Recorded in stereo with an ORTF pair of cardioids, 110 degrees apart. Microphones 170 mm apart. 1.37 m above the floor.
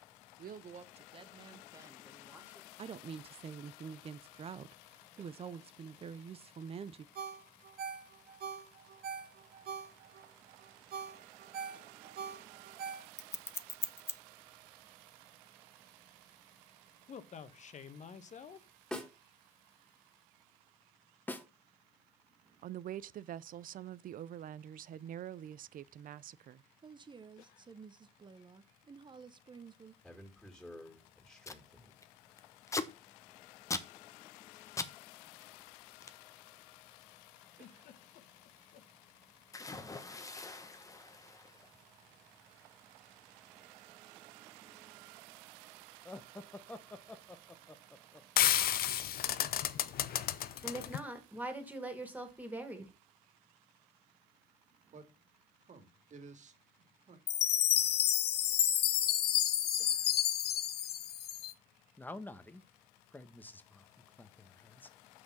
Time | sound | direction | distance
0.4 | a woman speaking | 55° right | 1.1 m
2.8 | a woman speaking | 35° right | 0.5 m
7.2 | a ringtone | 65° right | 2 m
13.2 | scissors | 15° left | 0.9 m
17.1 | a man speaking | 40° left | 1.3 m
18.9 | a snare drum | 5° left | 3 m
21.3 | a snare drum | 10° left | 1.4 m
22.6 | a woman speaking | 50° right | 0.5 m
26.8 | a woman speaking | 25° right | 0.9 m
30.0 | a man speaking | 5° left | 3 m
31.5 | tape being pulled | 15° left | 1.0 m
37.5 | a giggle | 60° left | 1.6 m
39.5 | a splash | 20° left | 1.3 m
46.0 | laughter | 10° left | 0.9 m
48.4 | frying | 60° left | 0.8 m
50.6 | a woman speaking | 10° right | 2.5 m
54.9 | a man speaking | 45° right | 2 m
57.3 | a chime | 70° left | 1.0 m
62.0 | a man speaking | 10° left | 1.1 m